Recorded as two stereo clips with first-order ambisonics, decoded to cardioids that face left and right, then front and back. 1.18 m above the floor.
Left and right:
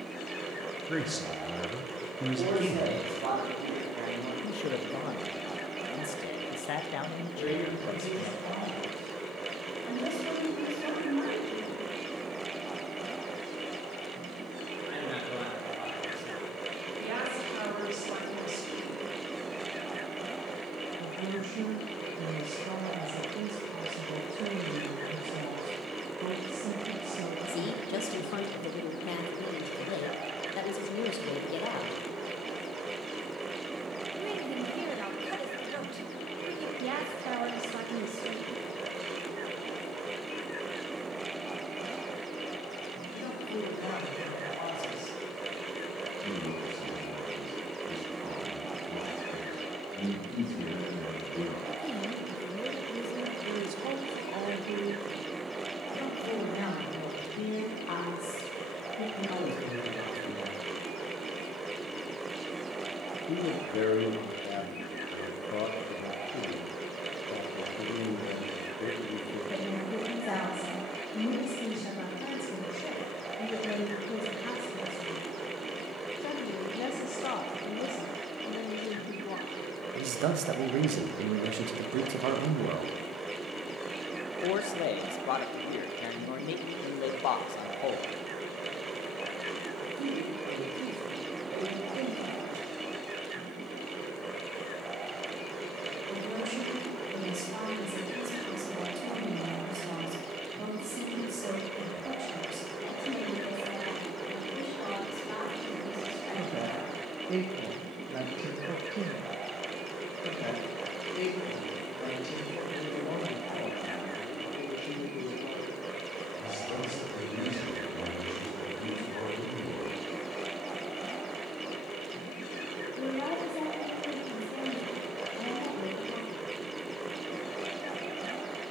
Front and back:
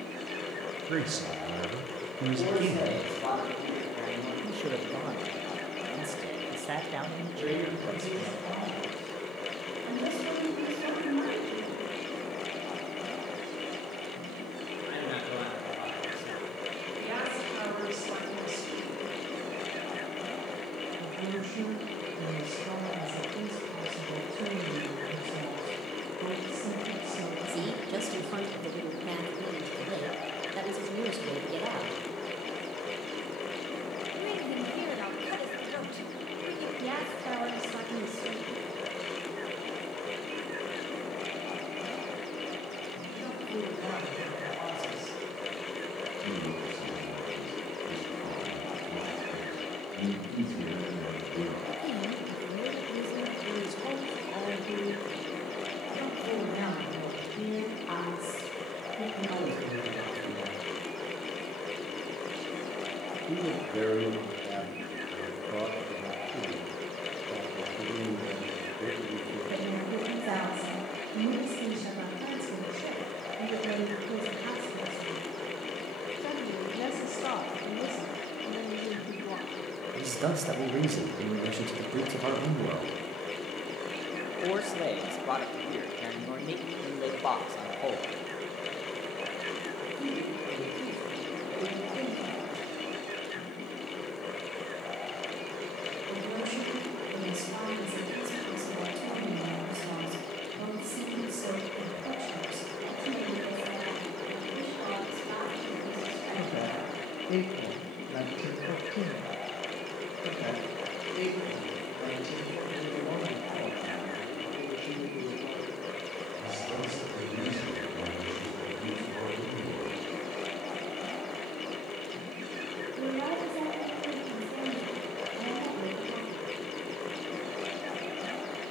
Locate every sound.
0.9 s a man speaking: straight behind, 0.8 m
2.4 s a man speaking: 55° right, 2 m
4.4 s a man speaking: 115° left, 0.5 m
7.3 s a man speaking: 100° left, 5 m
9.8 s a woman speaking: 175° right, 5 m
14.9 s a man speaking: 5° left, 1.5 m
17.0 s a woman speaking: 135° right, 2.5 m
21.0 s a woman speaking: 135° right, 0.9 m
27.5 s a woman speaking: 115° left, 1.1 m
34.2 s a woman speaking: 20° right, 1.2 m
36.8 s a woman speaking: 120° right, 0.6 m
43.1 s a man speaking: 80° left, 2.0 m
46.2 s a man speaking: 10° left, 5 m
51.7 s a woman speaking: straight ahead, 0.9 m
53.5 s a woman speaking: 70° right, 0.9 m
55.9 s a man speaking: 30° left, 3.5 m
57.4 s a woman speaking: 75° left, 1.2 m
59.2 s a man speaking: 140° left, 2.0 m
63.3 s a man speaking: 95° left, 1.0 m
69.5 s a woman speaking: 160° left, 1.3 m
76.2 s a woman speaking: 45° left, 0.6 m
80.0 s a man speaking: 120° right, 0.9 m
84.4 s a man speaking: 65° left, 0.6 m
89.8 s a man speaking: 90° right, 2.5 m
96.1 s a woman speaking: 155° right, 2.5 m
102.8 s a woman speaking: straight behind, 4 m
106.4 s a woman speaking: 20° right, 0.8 m
110.2 s a woman speaking: 35° left, 2.5 m
112.7 s a man speaking: 45° left, 1.0 m
116.4 s a man speaking: 100° left, 5 m
123.0 s a woman speaking: 145° left, 1.1 m